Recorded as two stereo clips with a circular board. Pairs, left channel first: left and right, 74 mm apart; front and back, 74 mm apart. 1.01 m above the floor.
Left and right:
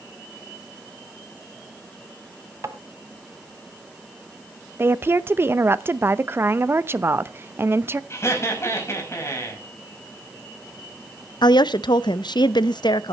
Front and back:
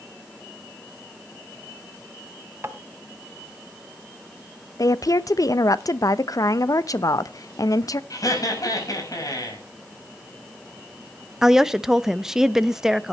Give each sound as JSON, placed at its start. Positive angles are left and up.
{"t": 2.6, "sound": "tapping", "azimuth_deg": -130, "distance_m": 1.4}
{"t": 4.8, "sound": "a woman speaking", "azimuth_deg": -35, "distance_m": 0.7}
{"t": 8.1, "sound": "laughter", "azimuth_deg": 35, "distance_m": 5.0}
{"t": 11.4, "sound": "a woman speaking", "azimuth_deg": 95, "distance_m": 0.7}